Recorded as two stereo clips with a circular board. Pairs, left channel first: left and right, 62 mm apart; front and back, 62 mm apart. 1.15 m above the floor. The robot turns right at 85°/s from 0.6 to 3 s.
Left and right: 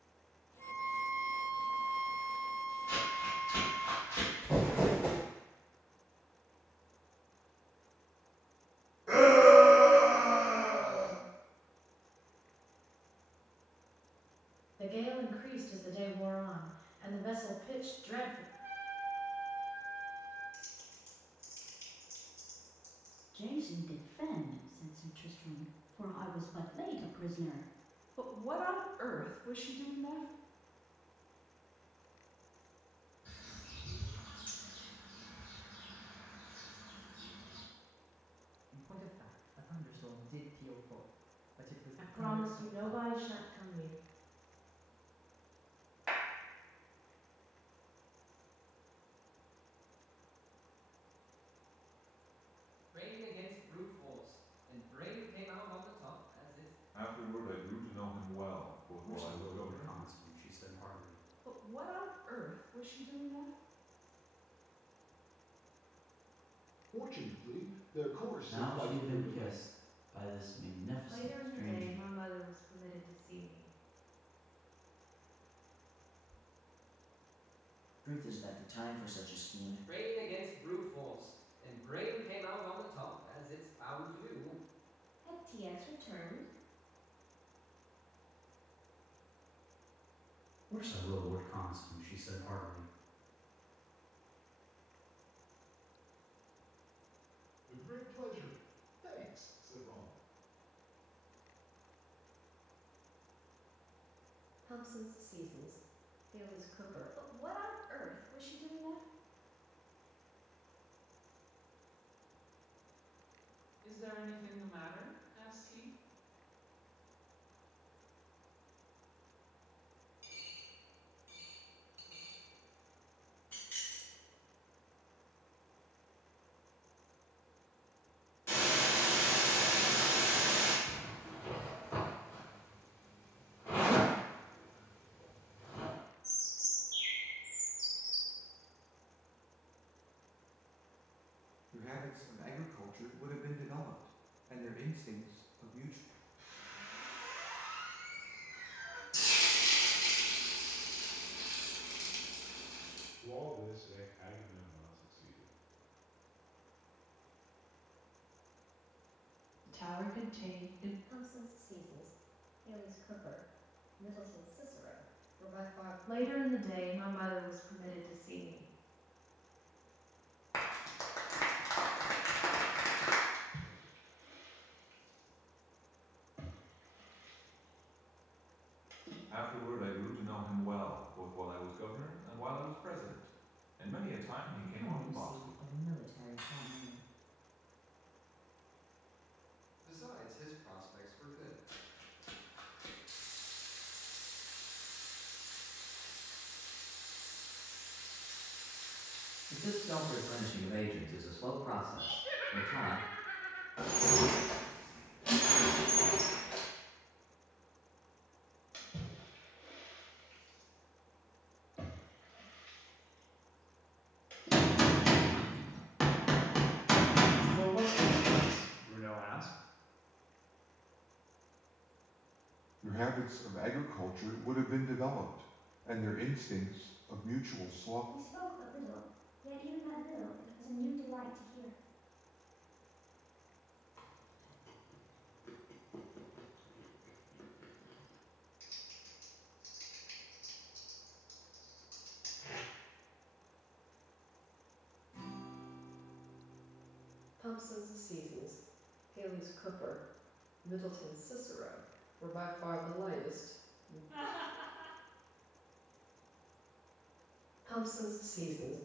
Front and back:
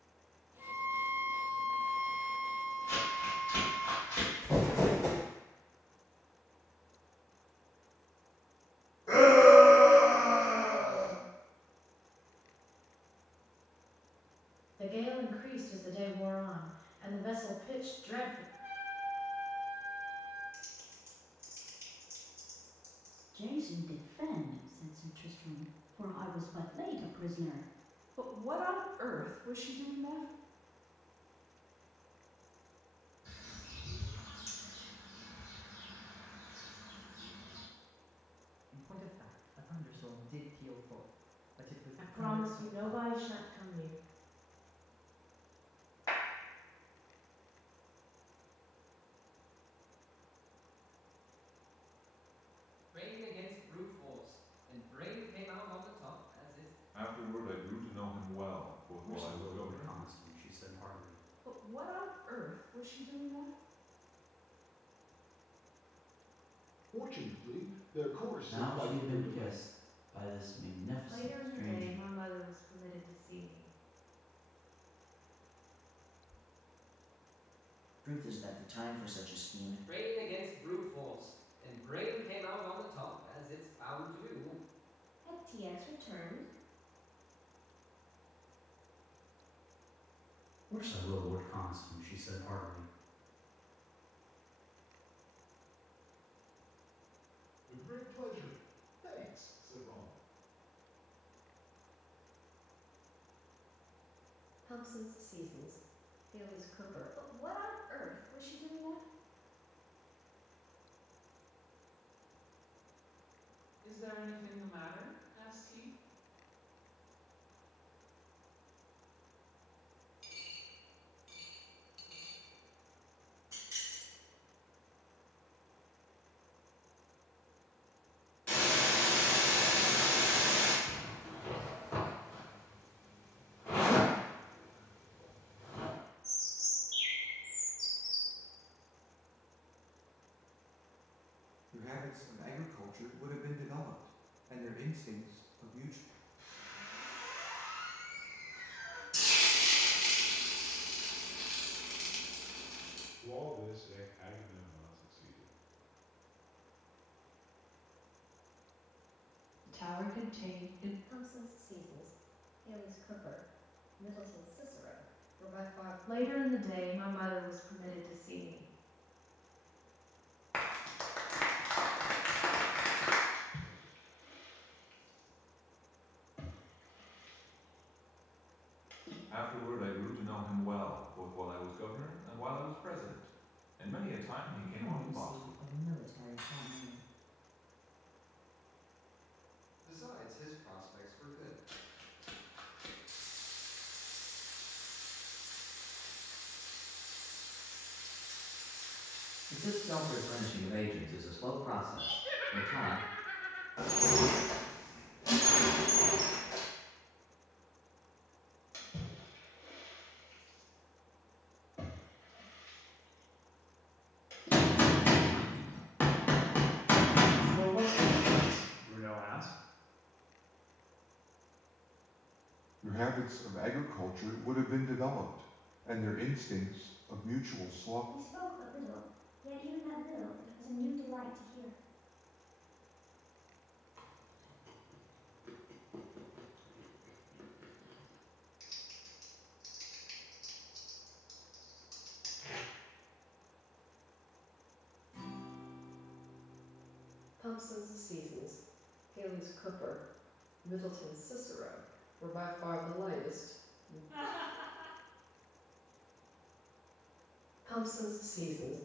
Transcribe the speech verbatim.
The gale increased as the day wore on, and the vessel pitched dreadfully. James you defend, said Sir Tristram, for I was but late a prisoner. But what on earth was she doing that? In point of fact, a thunderstorm did peal forth, but it was... I promise you nobody shan't come near. Raining against brute force, and Brain came out on the top as if... Afterward I grew to know him well, both while I looked over him... promised you, she said heartily. But what on earth was she doing that? Fortunately, their course... Now she had been kissed by this magnificent stranger. Later in the day, my mother was permitted to see me. Truth is that the time for such a scheme... Raining against brute force, and Brain came out on the top, as it's bound to do. Had T S returned? Of course I will, Lord Coniston, she said heartily. With great pleasure. Thanks, said Ronald. Thompson's Seasons, Thales Cooper. But what on earth was she doing that? Is there anything the matter? Asked he. Their habits of agriculture would have been developed, and their instincts of mutual... To all this, Agamemnon succeeded. The tower contained... Thompson's Seasons, Thales Cooper, Middleton's Cicero. Later in the day, my mother was permitted to see me. Afterward I grew to know him well, both while I was governor and while I was president, and many a time he came out of Boxwood. Of a military family. Besides, his prospects were good. The Citadel replenishing of agents is a slow process. In time... Where was this place? Bruno asked. Their habits of agriculture would have been developed, and their instincts of mutual slaughter... We spoke but little, yet even that little it was a new delight to hear. Thompson's Seasons, Thales Cooper, Middleton's Cicero were by far the lightest. Thompson's Seasons.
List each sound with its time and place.
0.6 s a violin: 145° left, 1.2 m; by 3.9 s 10° right, 1.2 m
2.9 s crumpling: 40° left, 1.9 m; by 4.3 s 55° left, 1.9 m
4.4 s crumpling: 35° left, 1.9 m
9.1 s a shout: 5° left, 1.8 m
14.8 s a woman speaking: 55° left, 1.7 m
18.5 s a trumpet: 130° right, 0.8 m
20.5 s typing on a keyboard: 130° right, 0.9 m
23.3 s a woman speaking: 160° left, 0.9 m
28.2 s a woman speaking: 155° left, 0.5 m
33.2 s a bird: 35° left, 1.5 m
38.7 s a man speaking: 125° right, 0.6 m
42.0 s a woman speaking: 145° right, 0.6 m
46.1 s a clap: 5° right, 1.4 m
52.9 s a man speaking: 100° right, 1.2 m
56.9 s a man speaking: 90° left, 0.8 m
59.0 s a man speaking: 115° left, 0.6 m
61.5 s a woman speaking: 150° right, 0.7 m
66.9 s a man speaking: 65° left, 0.9 m
68.5 s a man speaking: straight ahead, 1.7 m
71.1 s a woman speaking: 25° left, 1.1 m
76.3 s a squeak: 5° left, 1.5 m
78.0 s a man speaking: 100° left, 0.8 m
79.9 s a man speaking: 55° left, 1.2 m
85.2 s a woman speaking: 45° left, 1.7 m
90.7 s a man speaking: 5° left, 1.5 m
97.7 s a man speaking: 5° right, 1.0 m
104.7 s a woman speaking: 60° right, 0.5 m
107.2 s a woman speaking: 5° right, 0.8 m
113.8 s a woman speaking: 5° left, 1.4 m
120.2 s a dropped coin: 95° right, 0.6 m
123.5 s keys jangling: 150° left, 0.6 m
128.5 s a hiss: 55° left, 1.8 m
130.8 s a zipper: 40° left, 1.3 m
136.2 s a bird: 80° left, 1.1 m
141.7 s a man speaking: 150° right, 0.7 m
146.1 s a squeak: 30° right, 0.9 m
149.1 s frying: 85° left, 0.7 m
153.2 s a man speaking: 90° right, 0.9 m
159.7 s a woman speaking: 50° left, 1.5 m
161.1 s a woman speaking: 55° right, 0.8 m
166.1 s a woman speaking: 40° left, 1.4 m
170.5 s a clap: 70° left, 0.6 m
173.3 s a splash: 60° right, 0.6 m
179.3 s a man speaking: 55° right, 0.9 m
184.6 s a woman speaking: 155° right, 0.8 m
186.4 s cutlery clinking: 40° left, 1.7 m
189.8 s a man speaking: straight ahead, 1.2 m
191.7 s crumpling: 85° left, 0.7 m
193.1 s frying: straight behind, 1.0 m
199.5 s a man speaking: 35° left, 1.2 m
202.0 s laughter: 55° left, 0.6 m
203.8 s dishes clattering: 15° left, 0.6 m
208.7 s a splash: 30° left, 0.9 m
214.5 s a gunshot: 15° left, 0.5 m
217.5 s a man speaking: 165° left, 0.7 m
222.8 s a man speaking: 25° left, 1.5 m
228.1 s a woman speaking: 60° left, 1.4 m
234.0 s chewing: 130° left, 0.5 m
238.6 s typing on a keyboard: 95° left, 1.1 m
242.4 s tape being pulled: 75° left, 0.5 m
245.1 s a guitar: 80° left, 1.2 m
247.4 s a woman speaking: 30° left, 0.8 m
254.1 s laughter: 135° right, 0.8 m
257.6 s a woman speaking: 10° left, 1.9 m